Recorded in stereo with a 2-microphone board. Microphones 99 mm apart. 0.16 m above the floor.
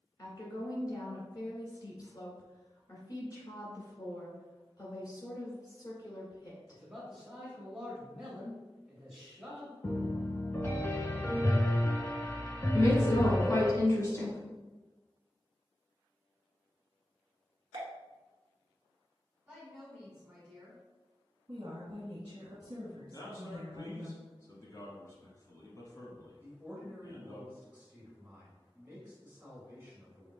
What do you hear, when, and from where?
0.2 s a woman speaking: 40° left (ahead or behind), 1.7 m
6.7 s a man speaking: 5° right (ahead or behind), 1.5 m
9.8 s a piano: 25° left (ahead or behind), 0.5 m
12.7 s a woman speaking: 30° left (ahead or behind), 1.2 m
17.7 s a pop: 55° right (ahead or behind), 1.2 m
19.5 s a woman speaking: 5° right (ahead or behind), 1.5 m
21.5 s a woman speaking: 35° right (ahead or behind), 1.4 m
23.1 s a man speaking: 35° left (ahead or behind), 1.3 m
26.4 s a man speaking: 20° right (ahead or behind), 1.6 m